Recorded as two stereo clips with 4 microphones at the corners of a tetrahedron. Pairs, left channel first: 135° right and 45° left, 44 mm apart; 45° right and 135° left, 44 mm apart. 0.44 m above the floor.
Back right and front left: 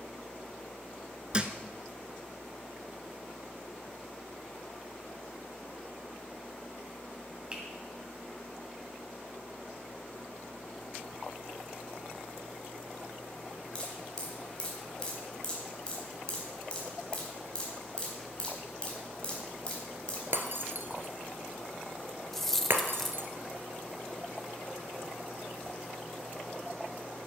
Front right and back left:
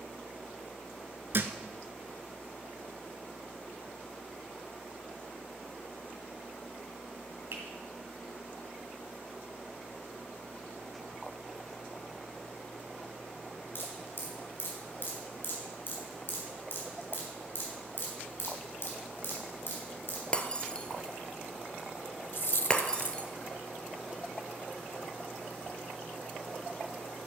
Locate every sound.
1.3 s a thud: 110° left, 0.8 m
7.5 s a finger snap: 115° left, 2.5 m
13.8 s dripping: 65° right, 3.5 m
20.3 s breaking glass: 20° left, 1.1 m
22.3 s a dropped coin: 50° right, 0.7 m